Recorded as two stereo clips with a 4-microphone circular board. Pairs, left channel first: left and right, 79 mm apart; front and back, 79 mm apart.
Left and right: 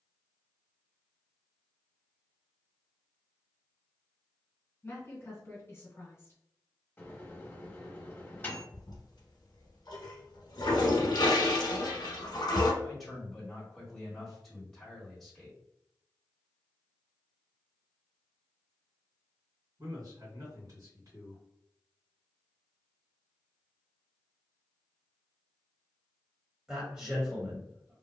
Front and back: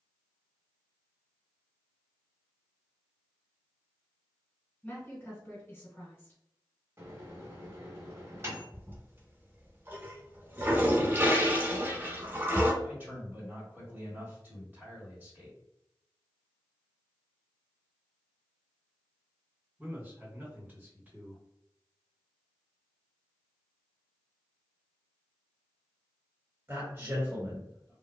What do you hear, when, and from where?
4.8 s a woman speaking: 50° left, 1.4 m
7.0 s a microwave: 135° left, 0.9 m
8.7 s a toilet flushing: 110° left, 0.7 m
12.8 s a man speaking: 165° left, 1.3 m
19.8 s a man speaking: 115° right, 2.0 m
26.7 s a man speaking: 165° right, 1.4 m